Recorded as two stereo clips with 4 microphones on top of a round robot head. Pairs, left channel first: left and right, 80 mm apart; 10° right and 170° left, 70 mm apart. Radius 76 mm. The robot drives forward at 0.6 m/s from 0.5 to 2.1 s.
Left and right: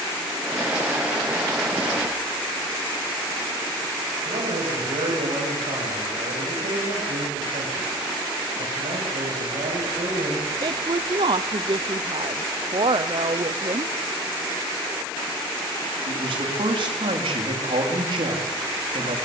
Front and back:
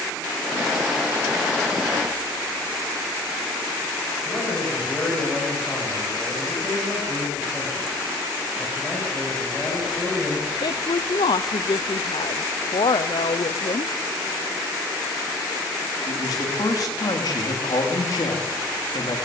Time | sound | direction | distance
4.2 | a man speaking | 95° right | 7 m
10.6 | a woman speaking | 45° right | 0.6 m
16.1 | a man speaking | 60° right | 4 m